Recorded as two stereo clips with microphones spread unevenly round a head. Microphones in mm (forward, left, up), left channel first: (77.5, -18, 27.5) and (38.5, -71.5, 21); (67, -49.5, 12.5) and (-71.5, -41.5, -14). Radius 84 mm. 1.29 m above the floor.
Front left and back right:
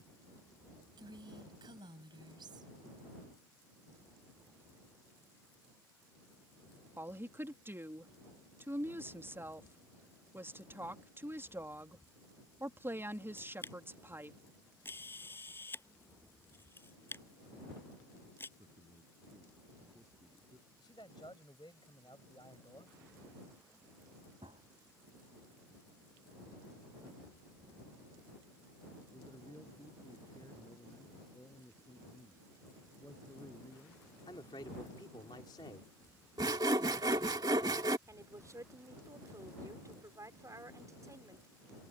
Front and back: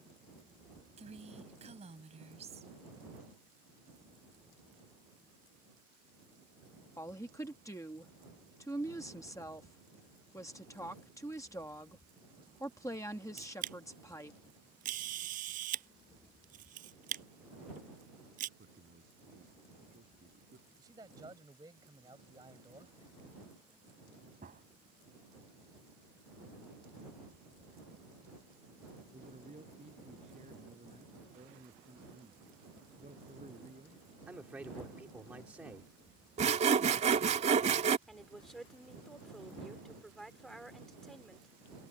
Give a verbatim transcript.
three kilometers. All he could do to amuse himself was to talk to his dog or play on his shepherd's pipe. See that judge in a wig coming out the iron door? Is it a real thief who's scared more than that? Or in the street anyway? Was the way real? I'm afraid of what people might say. And it was certainly thoughtful of you to provide for our entertainment.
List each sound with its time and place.
1.0 s a woman speaking: 140° right
7.0 s a woman speaking: 70° right
13.4 s a camera shutter: 130° left
18.6 s a man speaking: 175° left
20.8 s a man speaking: 105° left
24.4 s a gunshot: 155° right
29.1 s a man speaking: 120° left
34.3 s a man speaking: 90° left
36.4 s sawing: 145° right
38.1 s a woman speaking: 90° right